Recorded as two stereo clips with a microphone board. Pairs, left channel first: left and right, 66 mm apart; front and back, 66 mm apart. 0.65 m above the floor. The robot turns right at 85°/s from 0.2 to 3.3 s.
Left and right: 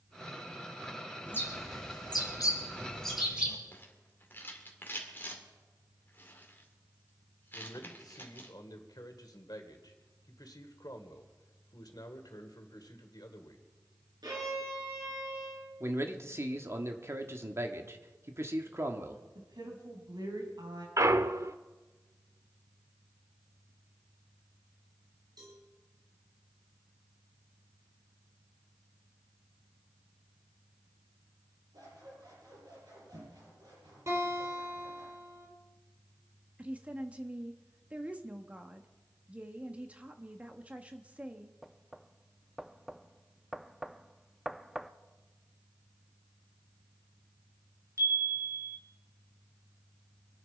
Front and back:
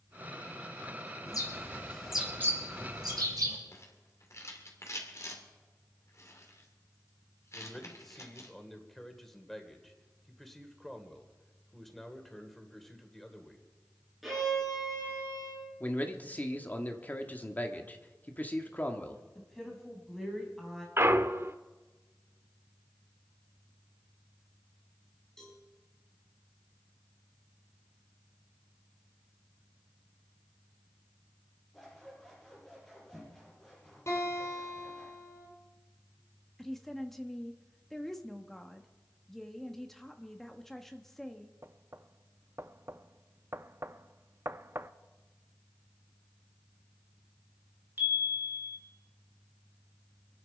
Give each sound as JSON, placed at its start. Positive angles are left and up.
{"t": 1.3, "sound": "a bird", "azimuth_deg": 20, "distance_m": 4.0}
{"t": 3.7, "sound": "a rattle", "azimuth_deg": 35, "distance_m": 2.5}
{"t": 7.5, "sound": "a man speaking", "azimuth_deg": 85, "distance_m": 2.0}
{"t": 14.2, "sound": "a violin", "azimuth_deg": -90, "distance_m": 6.5}
{"t": 15.8, "sound": "a man speaking", "azimuth_deg": -55, "distance_m": 1.4}
{"t": 19.4, "sound": "a woman speaking", "azimuth_deg": -85, "distance_m": 4.0}
{"t": 21.0, "sound": "a clunk", "azimuth_deg": -130, "distance_m": 0.6}
{"t": 25.4, "sound": "a cowbell", "azimuth_deg": -85, "distance_m": 4.5}
{"t": 31.7, "sound": "scissors", "azimuth_deg": -85, "distance_m": 9.5}
{"t": 34.1, "sound": "a guitar", "azimuth_deg": -45, "distance_m": 8.0}
{"t": 36.6, "sound": "a woman speaking", "azimuth_deg": -75, "distance_m": 1.2}
{"t": 41.6, "sound": "knocking", "azimuth_deg": -170, "distance_m": 0.5}
{"t": 48.0, "sound": "a chime", "azimuth_deg": -125, "distance_m": 2.5}